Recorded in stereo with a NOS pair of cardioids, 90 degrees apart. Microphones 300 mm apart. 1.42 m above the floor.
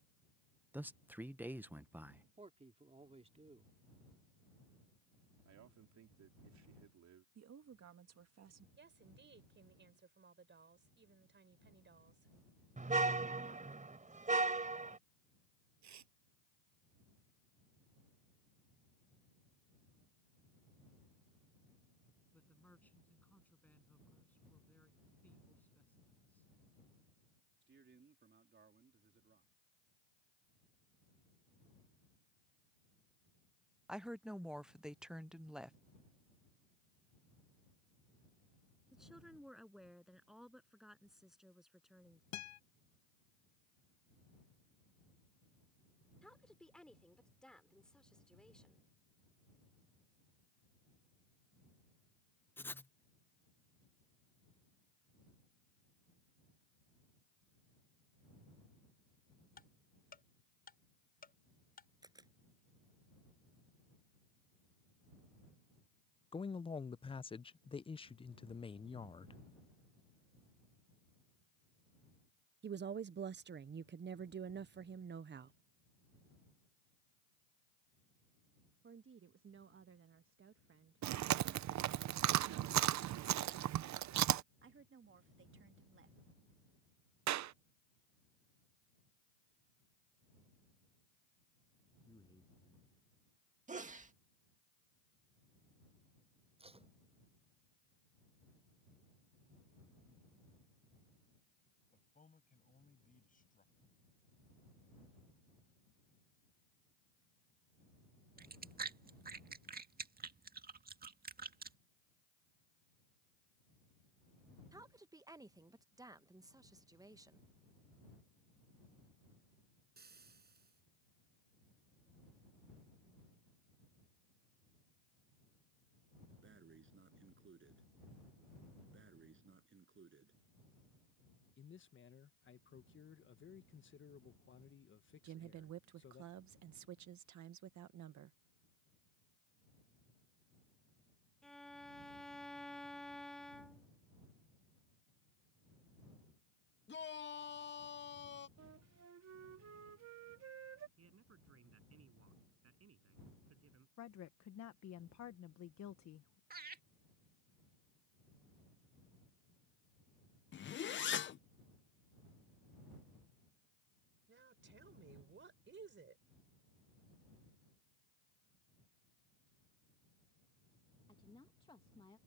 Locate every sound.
0.7 s a man speaking: 5° right
2.4 s a man speaking: 20° right
5.5 s a man speaking: 65° right
7.3 s a woman speaking: 55° right
8.8 s a woman speaking: 40° right
12.8 s a car horn: 25° right
15.8 s tearing paper: 65° right
22.3 s a man speaking: 5° left
27.6 s a man speaking: 35° right
33.9 s a woman speaking: straight ahead
38.9 s a woman speaking: straight ahead
42.3 s a guitar: 70° left
46.2 s a woman speaking: straight ahead
52.6 s writing: 5° left
59.6 s ticking: 30° left
62.0 s a camera shutter: 15° right
66.3 s a man speaking: 20° left
72.6 s a woman speaking: 35° right
78.8 s a woman speaking: 45° right
81.0 s chewing: 65° right
84.6 s a woman speaking: 40° right
87.3 s a clap: 65° right
92.0 s a man speaking: 15° left
93.7 s a sneeze: 25° right
96.6 s tape being pulled: 20° right
101.9 s a man speaking: 25° left
108.4 s chewing: 30° right
114.7 s a woman speaking: 10° right
120.0 s frying: 35° right
126.4 s breathing: 40° right
131.6 s a man speaking: 40° left
135.2 s a woman speaking: 70° right
141.4 s a violin: straight ahead
146.9 s a shout: 35° left
148.6 s a flute: 60° right
151.0 s a man speaking: 50° right
154.0 s a woman speaking: 65° left
156.5 s laughter: 30° right
160.5 s a zipper: 40° left
164.3 s a woman speaking: 40° right
171.1 s a woman speaking: 15° left